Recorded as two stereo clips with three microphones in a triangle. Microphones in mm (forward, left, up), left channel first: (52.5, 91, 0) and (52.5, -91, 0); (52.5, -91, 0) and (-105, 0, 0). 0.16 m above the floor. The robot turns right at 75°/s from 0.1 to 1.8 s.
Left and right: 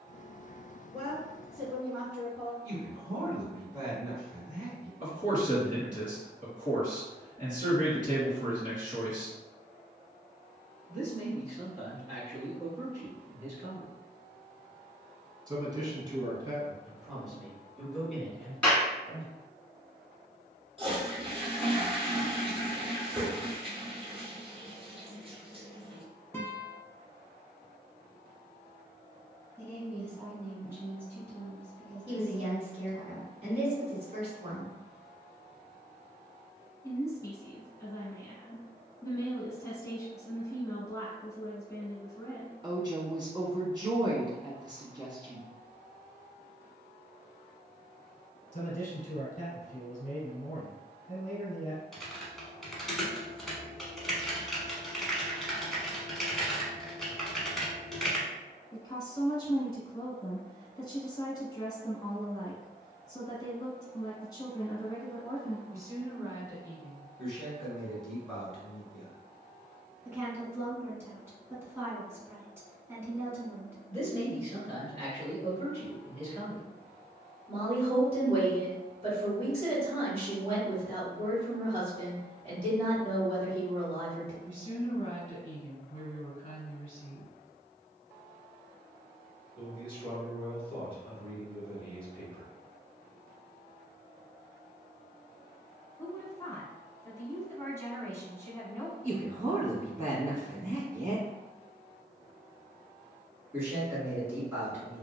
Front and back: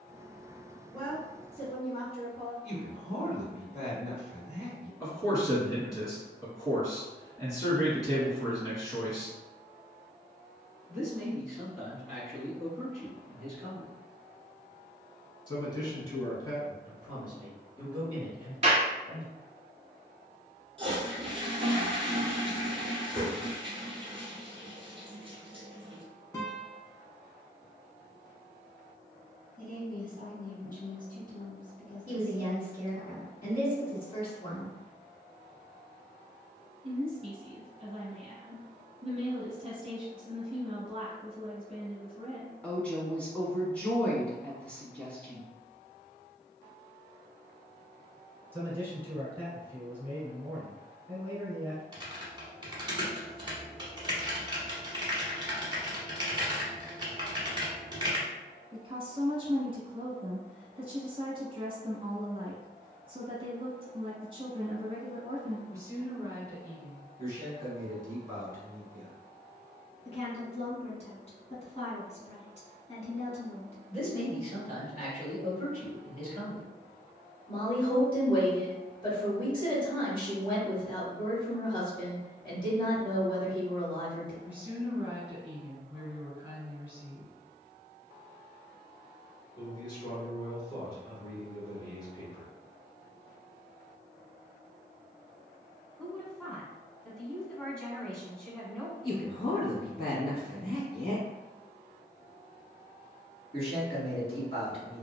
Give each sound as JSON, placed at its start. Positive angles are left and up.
{"t": 0.9, "sound": "a woman speaking", "azimuth_deg": -80, "distance_m": 1.7}
{"t": 2.6, "sound": "a man speaking", "azimuth_deg": -30, "distance_m": 2.0}
{"t": 5.0, "sound": "a man speaking", "azimuth_deg": -90, "distance_m": 1.9}
{"t": 10.9, "sound": "a man speaking", "azimuth_deg": -115, "distance_m": 1.0}
{"t": 15.5, "sound": "a man speaking", "azimuth_deg": -60, "distance_m": 1.2}
{"t": 16.8, "sound": "a man speaking", "azimuth_deg": 0, "distance_m": 1.7}
{"t": 18.6, "sound": "a clap", "azimuth_deg": 170, "distance_m": 1.2}
{"t": 20.8, "sound": "a toilet flushing", "azimuth_deg": -150, "distance_m": 0.9}
{"t": 26.3, "sound": "a guitar", "azimuth_deg": 25, "distance_m": 0.8}
{"t": 29.6, "sound": "a woman speaking", "azimuth_deg": -15, "distance_m": 1.9}
{"t": 32.1, "sound": "a woman speaking", "azimuth_deg": -55, "distance_m": 1.8}
{"t": 36.8, "sound": "a woman speaking", "azimuth_deg": 145, "distance_m": 1.2}
{"t": 42.6, "sound": "a woman speaking", "azimuth_deg": -100, "distance_m": 1.0}
{"t": 48.5, "sound": "a man speaking", "azimuth_deg": 75, "distance_m": 1.4}
{"t": 51.9, "sound": "typing on a keyboard", "azimuth_deg": 175, "distance_m": 0.8}
{"t": 58.7, "sound": "a woman speaking", "azimuth_deg": 130, "distance_m": 1.2}
{"t": 65.7, "sound": "a woman speaking", "azimuth_deg": -150, "distance_m": 1.3}
{"t": 67.2, "sound": "a man speaking", "azimuth_deg": 175, "distance_m": 1.1}
{"t": 70.0, "sound": "a woman speaking", "azimuth_deg": -25, "distance_m": 1.2}
{"t": 73.9, "sound": "a man speaking", "azimuth_deg": -60, "distance_m": 1.8}
{"t": 77.5, "sound": "a woman speaking", "azimuth_deg": -75, "distance_m": 2.0}
{"t": 84.4, "sound": "a woman speaking", "azimuth_deg": 80, "distance_m": 1.8}
{"t": 89.6, "sound": "a man speaking", "azimuth_deg": 15, "distance_m": 1.4}
{"t": 96.0, "sound": "a woman speaking", "azimuth_deg": 50, "distance_m": 1.0}
{"t": 99.0, "sound": "a man speaking", "azimuth_deg": -40, "distance_m": 1.2}
{"t": 103.5, "sound": "a man speaking", "azimuth_deg": -20, "distance_m": 1.7}